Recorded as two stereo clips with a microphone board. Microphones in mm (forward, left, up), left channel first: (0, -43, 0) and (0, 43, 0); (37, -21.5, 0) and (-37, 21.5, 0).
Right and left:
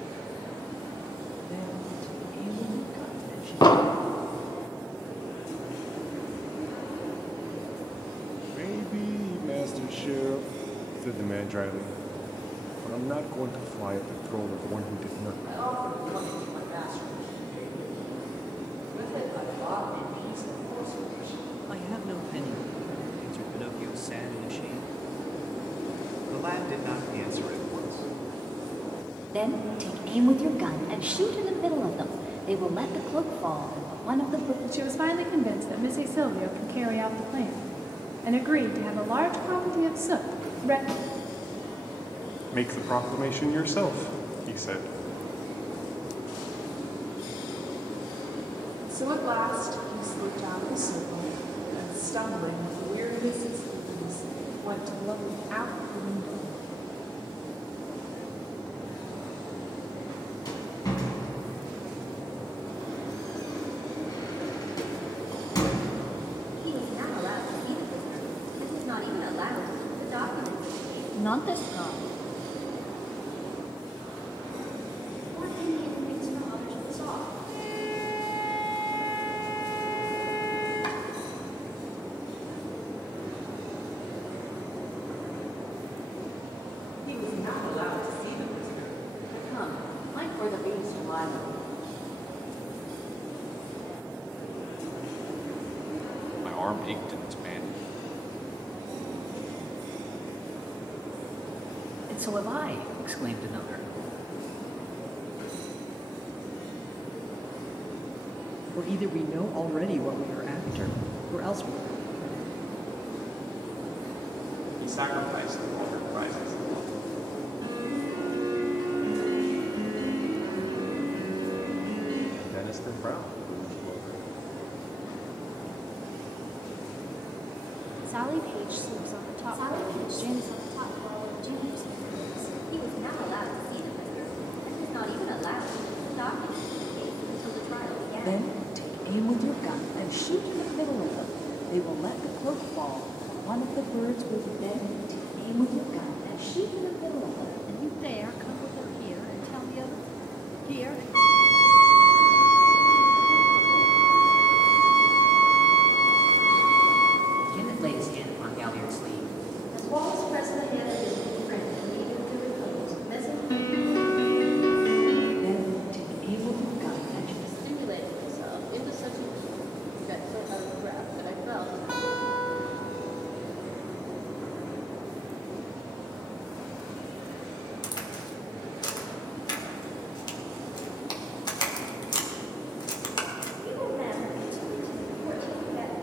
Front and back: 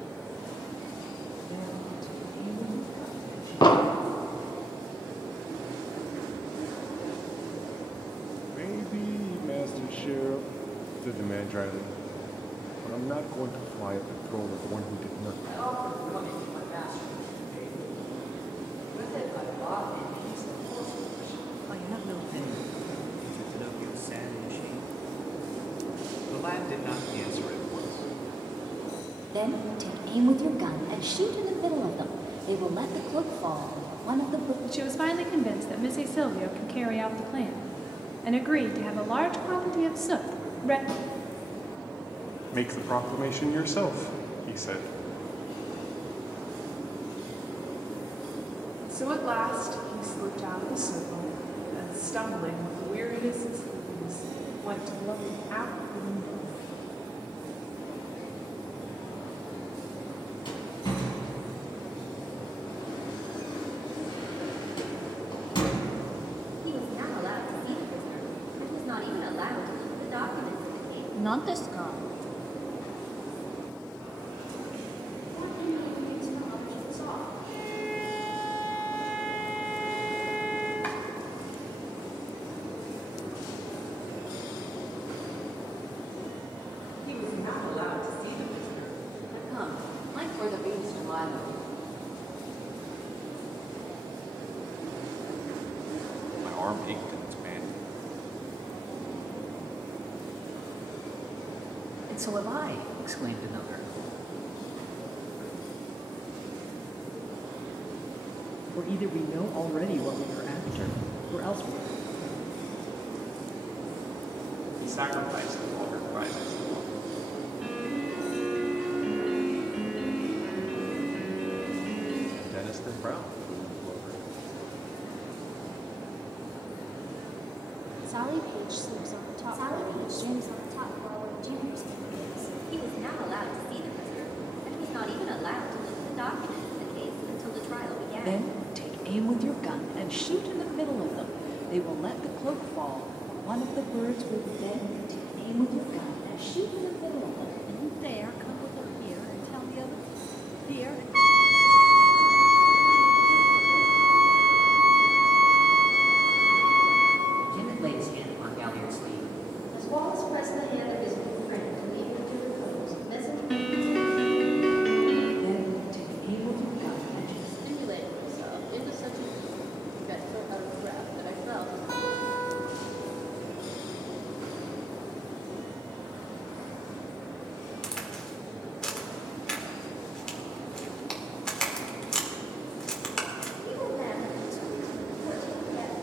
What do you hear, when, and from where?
1.5 s a woman speaking: 25° right, 3.5 m; by 3.5 s 10° left, 4 m
3.6 s an explosion: 60° right, 0.7 m
8.5 s a man speaking: 10° left, 0.5 m
15.4 s a man speaking: 30° left, 4.5 m
21.7 s a man speaking: 165° left, 0.7 m
26.3 s a man speaking: 30° left, 1.1 m
29.3 s a woman speaking: 160° left, 1.1 m
34.6 s a woman speaking: 50° left, 0.9 m
40.9 s a snare drum: 5° left, 3 m
42.5 s a man speaking: 55° right, 0.7 m
48.9 s a woman speaking: 70° left, 1.6 m
55.0 s a woman speaking: 10° right, 1.3 m
60.5 s a rattle: 50° right, 2.5 m
66.6 s a woman speaking: 115° left, 1.7 m
71.1 s a woman speaking: 120° right, 0.5 m
75.2 s a woman speaking: 5° right, 5 m
77.5 s a violin: 35° left, 4 m
80.8 s chopping: 100° right, 1.7 m
87.0 s a woman speaking: 60° right, 4.5 m
89.5 s a woman speaking: 125° right, 1.3 m
96.4 s a man speaking: straight behind, 0.8 m
102.1 s a man speaking: 145° left, 1.0 m
108.8 s a man speaking: 5° right, 0.6 m
110.7 s a thud: 120° right, 2 m
114.8 s a man speaking: 110° left, 1.7 m
117.6 s a piano: 60° left, 5.5 m
122.4 s a man speaking: 110° right, 0.9 m
128.1 s a woman speaking: 155° left, 0.9 m
129.5 s a woman speaking: 105° left, 2 m
132.7 s a woman speaking: 115° right, 2 m
138.2 s a woman speaking: 105° right, 0.8 m
144.6 s a woman speaking: 50° right, 1.2 m
147.7 s a man speaking: 50° right, 0.6 m
151.1 s a trumpet: 125° right, 2 m
157.4 s a man speaking: 175° right, 1.4 m
159.7 s a woman speaking: 35° right, 4.5 m
163.5 s a piano: 120° right, 1.3 m
165.4 s a woman speaking: 25° right, 1.9 m
167.4 s a woman speaking: 120° left, 1.3 m
171.9 s a guitar: 15° left, 3.5 m
177.8 s a crack: 110° right, 1.5 m
183.6 s a woman speaking: 20° left, 5.5 m